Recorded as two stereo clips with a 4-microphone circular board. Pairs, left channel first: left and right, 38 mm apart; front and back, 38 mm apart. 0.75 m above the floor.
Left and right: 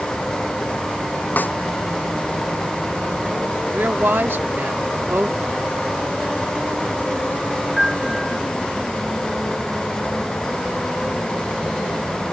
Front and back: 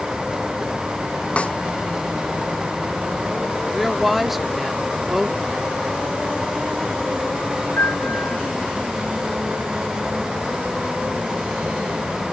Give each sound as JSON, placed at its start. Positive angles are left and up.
{"t": 1.4, "sound": "a snare drum", "azimuth_deg": 55}
{"t": 3.7, "sound": "a woman speaking", "azimuth_deg": -95}
{"t": 7.8, "sound": "a piano", "azimuth_deg": 0}